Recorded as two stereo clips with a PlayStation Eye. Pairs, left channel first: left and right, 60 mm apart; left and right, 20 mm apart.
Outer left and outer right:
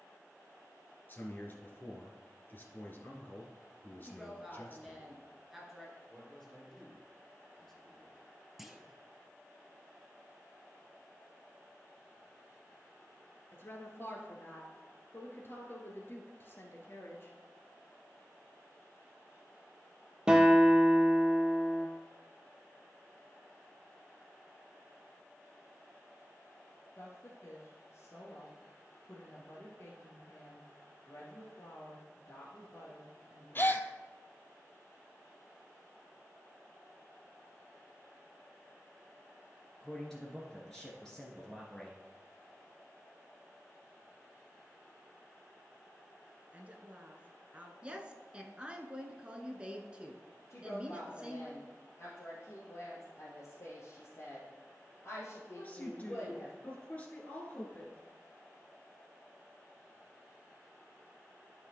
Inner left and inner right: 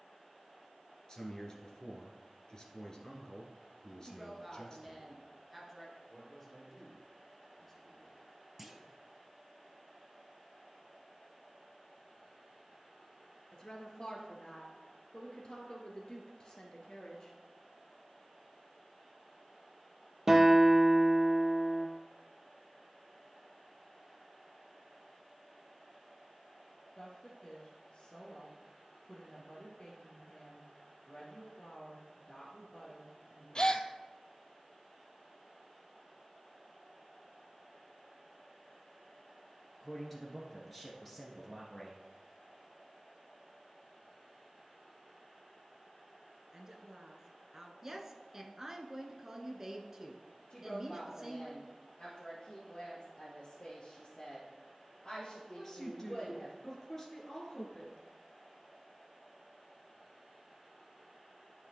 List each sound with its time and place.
1.1 s a man speaking: 35° left (ahead or behind), 1.8 m
4.0 s a woman speaking: 5° right (ahead or behind), 1.9 m
6.1 s a man speaking: 5° left (ahead or behind), 3 m
8.6 s a clunk: 5° right (ahead or behind), 0.6 m
13.5 s a woman speaking: 40° left (ahead or behind), 1.9 m
20.3 s a guitar: 15° right (ahead or behind), 0.9 m
27.0 s a woman speaking: 50° left (ahead or behind), 1.9 m
33.5 s a gasp: 40° left (ahead or behind), 0.6 m
39.8 s a man speaking: 10° left (ahead or behind), 1.5 m
46.5 s a woman speaking: 25° right (ahead or behind), 1.1 m
47.8 s a woman speaking: 20° right (ahead or behind), 1.2 m
50.5 s a woman speaking: 45° left (ahead or behind), 2 m
55.5 s a woman speaking: 25° left (ahead or behind), 1.9 m